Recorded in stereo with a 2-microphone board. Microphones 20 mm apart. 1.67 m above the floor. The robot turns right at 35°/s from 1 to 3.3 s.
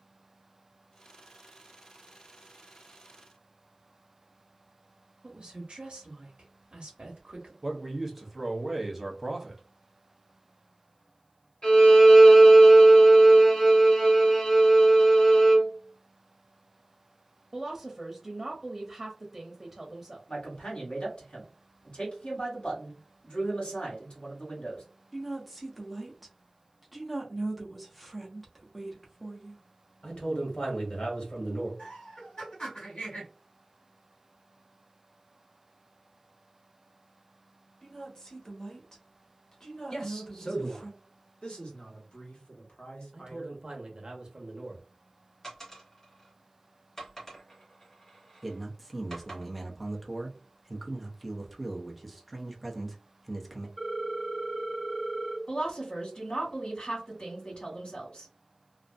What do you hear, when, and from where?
5.2 s a woman speaking: 75° right (ahead or behind), 0.7 m
7.6 s a man speaking: 5° right (ahead or behind), 0.8 m
11.6 s a violin: 50° left (ahead or behind), 1.2 m
17.5 s a woman speaking: 10° right (ahead or behind), 0.6 m
20.3 s a man speaking: 70° left (ahead or behind), 1.5 m
25.1 s a woman speaking: 5° left (ahead or behind), 0.8 m
30.0 s a man speaking: 70° left (ahead or behind), 1.5 m
31.8 s laughter: 65° left (ahead or behind), 1.7 m
37.8 s a woman speaking: 30° left (ahead or behind), 0.9 m
39.9 s a man speaking: 35° left (ahead or behind), 1.1 m
41.4 s a man speaking: 75° left (ahead or behind), 1.2 m
43.1 s a man speaking: 40° right (ahead or behind), 0.8 m
45.4 s a dropped coin: 25° left (ahead or behind), 1.1 m
48.4 s a man speaking: 5° left (ahead or behind), 0.6 m
53.8 s a ringtone: 10° left (ahead or behind), 0.9 m
55.5 s a woman speaking: 60° left (ahead or behind), 1.7 m